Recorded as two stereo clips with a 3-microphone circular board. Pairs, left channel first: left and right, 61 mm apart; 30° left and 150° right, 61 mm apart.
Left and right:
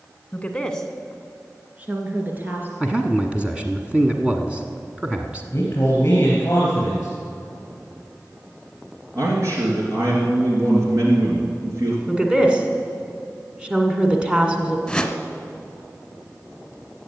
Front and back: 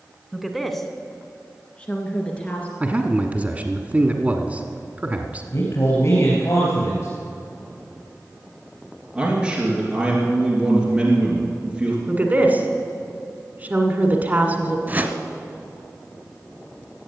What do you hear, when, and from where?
0.3 s a woman speaking: 125° left, 1.1 m; by 2.7 s 35° right, 2 m
2.8 s a man speaking: 135° right, 1.1 m
5.5 s a man speaking: 40° left, 3 m
9.2 s a man speaking: 75° right, 3 m
12.1 s a woman speaking: 140° right, 1.7 m
14.9 s a whoosh: 165° left, 1.1 m